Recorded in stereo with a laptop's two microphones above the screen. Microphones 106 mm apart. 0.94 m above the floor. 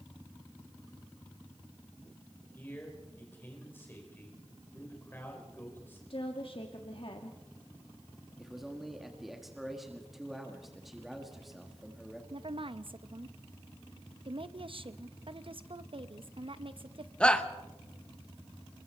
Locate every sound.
2.5 s a man speaking: 20° left (ahead or behind), 4 m
6.1 s a woman speaking: 60° left (ahead or behind), 1.3 m
8.4 s a man speaking: centre (ahead or behind), 1.5 m
12.3 s a woman speaking: 55° right (ahead or behind), 0.9 m
17.2 s a shout: 10° left (ahead or behind), 1.0 m